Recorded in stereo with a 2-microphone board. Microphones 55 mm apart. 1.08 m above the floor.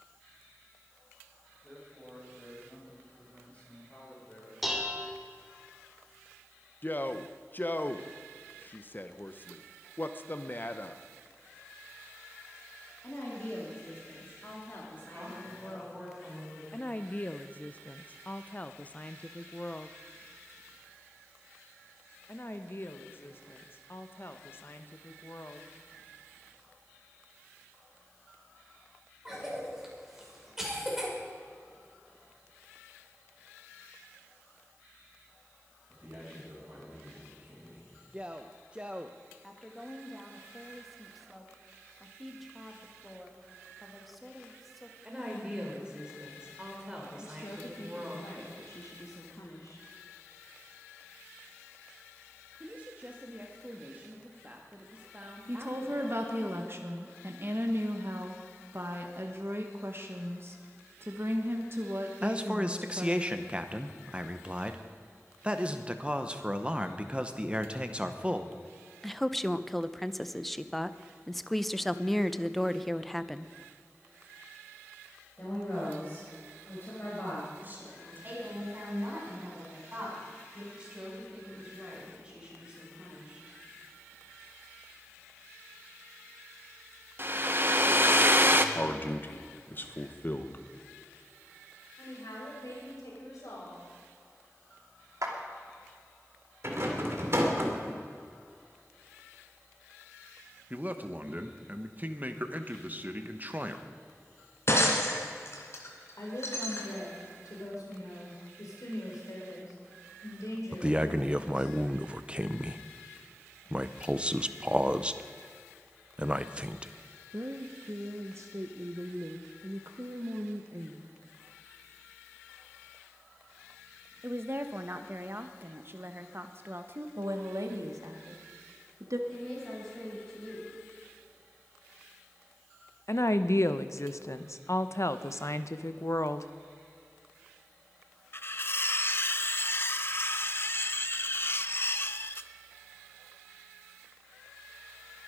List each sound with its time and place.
1.6 s a man speaking: 25° left (ahead or behind), 8 m
4.6 s dishes clattering: centre (ahead or behind), 2 m
6.8 s a man speaking: 35° left (ahead or behind), 0.6 m
13.0 s a woman speaking: 40° left (ahead or behind), 2.5 m
15.1 s a woman speaking: 15° right (ahead or behind), 7.5 m
16.7 s a woman speaking: 30° left (ahead or behind), 0.5 m
22.3 s a woman speaking: 45° left (ahead or behind), 1.2 m
29.2 s a cough: 10° right (ahead or behind), 5 m
35.9 s a man speaking: 30° right (ahead or behind), 7 m
38.1 s a man speaking: 20° right (ahead or behind), 0.7 m
39.4 s a woman speaking: centre (ahead or behind), 2 m
45.0 s a woman speaking: 15° right (ahead or behind), 4 m
47.2 s a woman speaking: 80° left, 1.9 m
52.6 s a woman speaking: 25° right (ahead or behind), 1.3 m
55.5 s a woman speaking: 45° right (ahead or behind), 1.4 m
62.2 s a man speaking: 20° right (ahead or behind), 0.9 m
69.0 s a woman speaking: 5° left (ahead or behind), 0.6 m
75.4 s a woman speaking: 40° left (ahead or behind), 4.5 m
77.6 s a woman speaking: 35° right (ahead or behind), 7 m
80.7 s a woman speaking: 15° right (ahead or behind), 6.5 m
87.2 s a hair dryer: 40° right (ahead or behind), 0.9 m
88.8 s a man speaking: 40° left (ahead or behind), 1.2 m
92.0 s a woman speaking: 75° left (ahead or behind), 6 m
95.2 s a clap: 75° right (ahead or behind), 2.5 m
96.6 s a rattle: 50° right (ahead or behind), 2.5 m
100.7 s a man speaking: 30° right (ahead or behind), 1.1 m
104.7 s breaking glass: 50° left (ahead or behind), 2.5 m
106.2 s a woman speaking: 85° left, 4 m
110.7 s a man speaking: 15° right (ahead or behind), 0.5 m
117.3 s a woman speaking: 50° right (ahead or behind), 1.0 m
124.2 s a woman speaking: 45° right (ahead or behind), 1.0 m
127.2 s a woman speaking: 75° right (ahead or behind), 1.5 m
129.3 s a woman speaking: 10° left (ahead or behind), 7.5 m
133.1 s a woman speaking: 60° left (ahead or behind), 0.7 m
138.3 s cutlery clinking: 40° left (ahead or behind), 0.5 m